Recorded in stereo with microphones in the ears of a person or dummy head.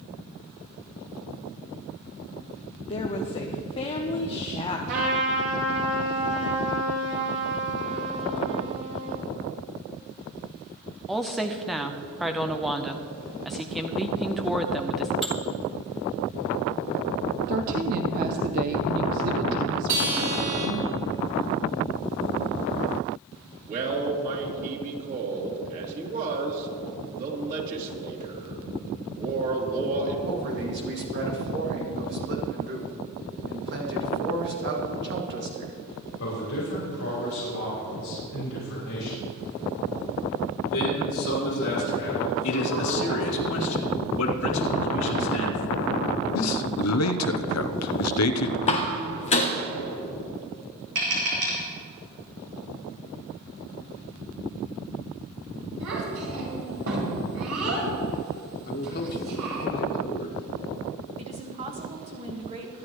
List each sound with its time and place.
2.9 s a woman speaking: 30° left (ahead or behind), 0.7 m
4.9 s a trumpet: 60° right (ahead or behind), 3 m
11.1 s a woman speaking: centre (ahead or behind), 0.7 m
15.2 s dishes clattering: centre (ahead or behind), 1.9 m
17.5 s a woman speaking: 45° right (ahead or behind), 0.6 m
19.9 s a guitar: 65° right (ahead or behind), 5.5 m
23.7 s a man speaking: 45° right (ahead or behind), 3 m
30.3 s a man speaking: 55° right (ahead or behind), 2 m
36.2 s a man speaking: 70° left (ahead or behind), 4.5 m
40.7 s a man speaking: 60° left (ahead or behind), 5 m
42.4 s a man speaking: 80° left, 2.0 m
46.4 s a man speaking: 85° left, 0.8 m
48.7 s a door slam: 35° left (ahead or behind), 0.8 m
51.0 s tapping: 65° right (ahead or behind), 4.5 m
55.8 s a child speaking: 80° right, 5 m
58.7 s a man speaking: 50° left (ahead or behind), 1.5 m
61.2 s a woman speaking: 30° right (ahead or behind), 1.7 m